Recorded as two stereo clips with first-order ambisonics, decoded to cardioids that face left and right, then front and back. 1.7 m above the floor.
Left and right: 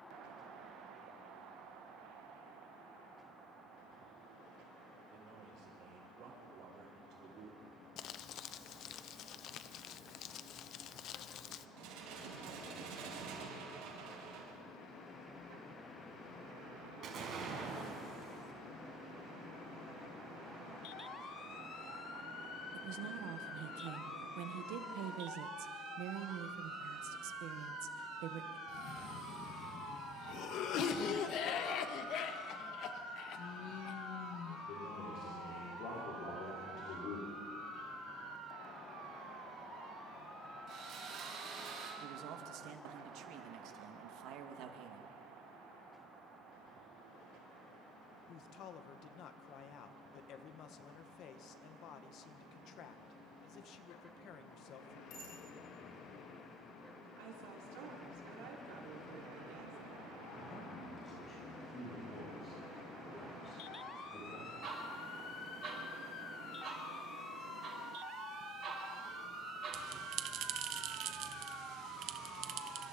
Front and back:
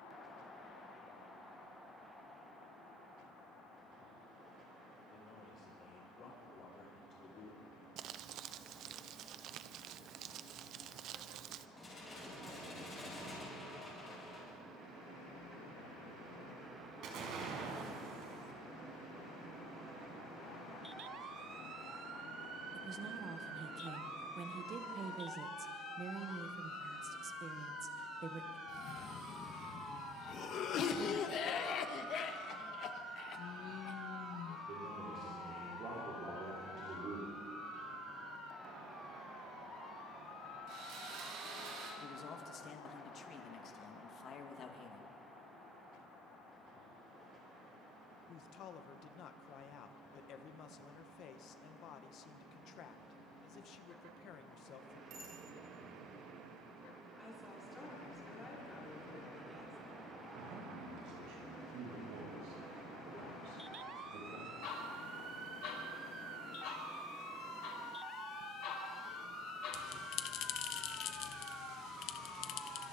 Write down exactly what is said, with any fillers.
It was not often he came. When he did pay visits, Mary knew from past experience they would... He was off to stand behind a tree the next time and fire without aiming. Ruth Tolliver did not cry out, but every muscle in her face and body seemed to contract, as if she were preparing herself for this. I saw stars, but I got over it.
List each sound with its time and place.
5.1 s a man speaking: 50° right, 5.5 m
8.0 s crumpling: 135° left, 0.7 m
11.8 s dishes clattering: 80° right, 6.5 m
17.0 s an explosion: 140° right, 4 m
22.7 s a woman speaking: 115° right, 1.4 m
28.7 s a cough: 50° left, 1.5 m
34.7 s a man speaking: 125° left, 6 m
40.7 s sawing: 145° right, 8 m
42.0 s a man speaking: 55° right, 2 m
48.3 s a man speaking: 45° left, 1.3 m
55.1 s a bicycle bell: 130° left, 9.5 m
57.2 s a woman speaking: 85° right, 6 m
60.3 s a man speaking: 155° left, 9 m
64.6 s ticking: 30° right, 5.5 m
69.7 s a bell: 45° right, 0.9 m